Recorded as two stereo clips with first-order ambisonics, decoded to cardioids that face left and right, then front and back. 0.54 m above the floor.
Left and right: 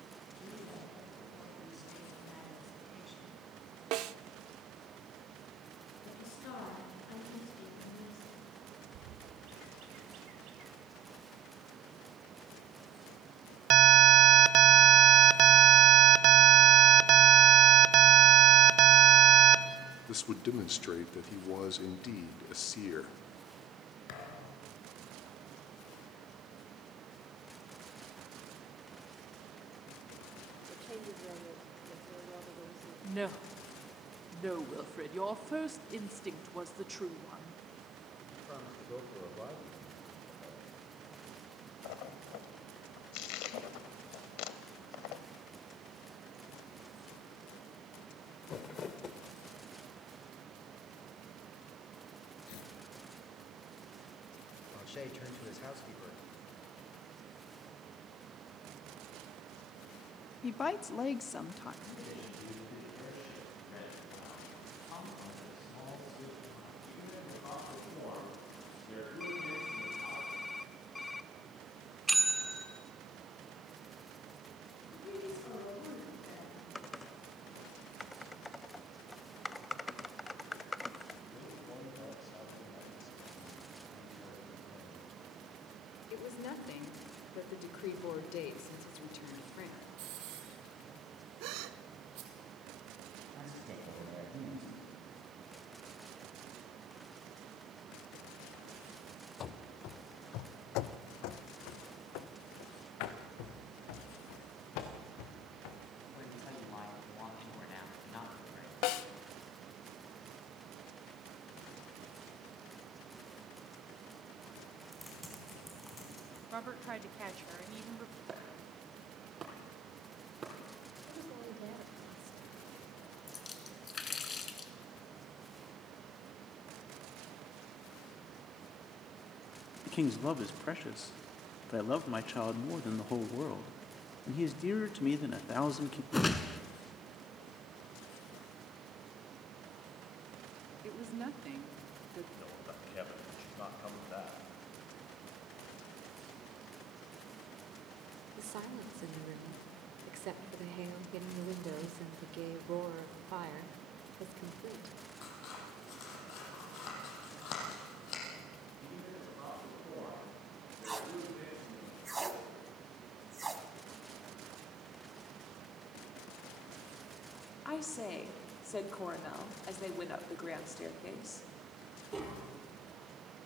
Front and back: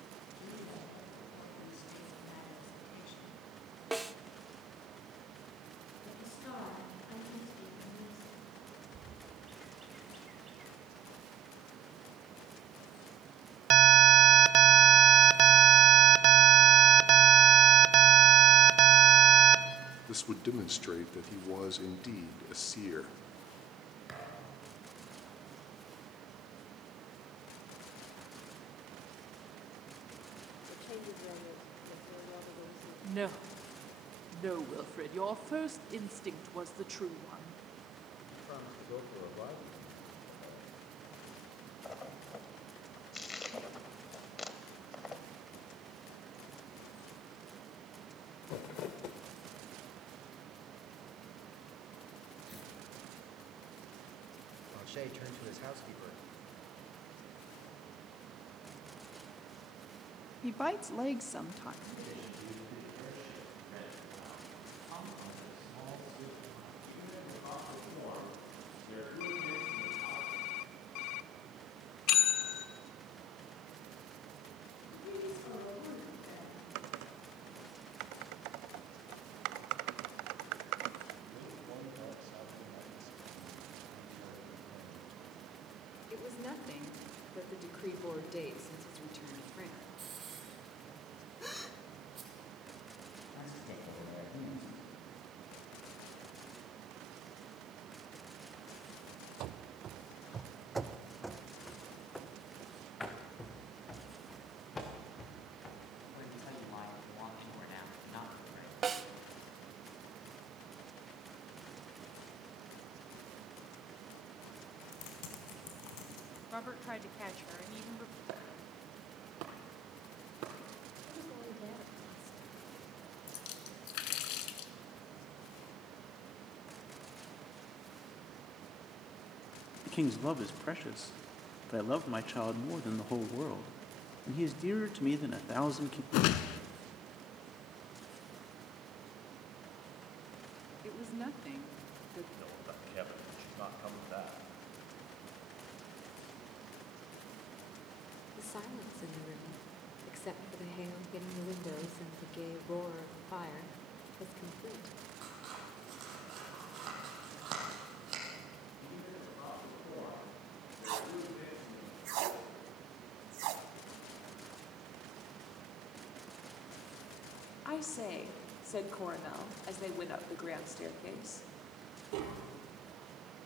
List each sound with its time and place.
0.4 s a woman speaking: straight ahead, 5.5 m
3.9 s a snare drum: 95° right, 0.7 m
6.0 s a woman speaking: 60° left, 8 m
8.9 s a bird: 110° right, 2.5 m
13.7 s an alarm: 130° right, 0.9 m
20.1 s a man speaking: 55° left, 1.0 m
24.1 s a thud: 95° left, 4.5 m
30.7 s a woman speaking: 15° right, 1.4 m
33.0 s a woman speaking: 155° right, 0.7 m
38.3 s a man speaking: 5° right, 2 m
41.8 s a splash: 75° left, 1.4 m
48.4 s crumpling: 30° left, 1.1 m
52.5 s tearing paper: 85° left, 4.5 m
54.7 s a man speaking: 160° left, 2.5 m
60.4 s a woman speaking: 80° left, 0.7 m
61.8 s a man speaking: 140° left, 4 m
66.8 s a man speaking: 25° left, 5.5 m
69.2 s typing on a keyboard: 10° left, 0.5 m
72.1 s a bell: 10° right, 1.2 m
74.9 s a woman speaking: 30° left, 7 m
76.8 s typing on a keyboard: 170° left, 0.7 m
81.3 s a man speaking: 165° left, 4 m
86.1 s a woman speaking: 80° left, 2 m
90.0 s a hiss: 115° right, 5 m
91.4 s a gasp: 85° right, 1.0 m
93.3 s a man speaking: 35° right, 3.5 m
99.4 s running footsteps: 145° left, 0.9 m; by 105.9 s 70° left, 4.5 m
106.0 s a man speaking: 30° left, 4 m
108.8 s a snare drum: 110° left, 1.0 m
114.9 s typing on a keyboard: 10° left, 4.5 m
116.5 s a woman speaking: 80° right, 0.8 m
118.3 s chopping: 155° right, 4 m
121.1 s a woman speaking: 115° right, 2.5 m
123.3 s a splash: 20° left, 1.9 m
129.9 s a man speaking: 60° left, 0.6 m
136.1 s a whoosh: 10° left, 1.0 m
140.8 s a woman speaking: 115° right, 1.1 m
142.3 s a man speaking: 150° left, 3.5 m
148.4 s a woman speaking: 70° right, 1.4 m
155.2 s scissors: 125° left, 6.5 m
158.8 s a man speaking: 25° right, 6.5 m
160.8 s tape being pulled: 165° right, 1.6 m
167.7 s a woman speaking: 30° left, 1.4 m
172.1 s tapping: 170° right, 4.5 m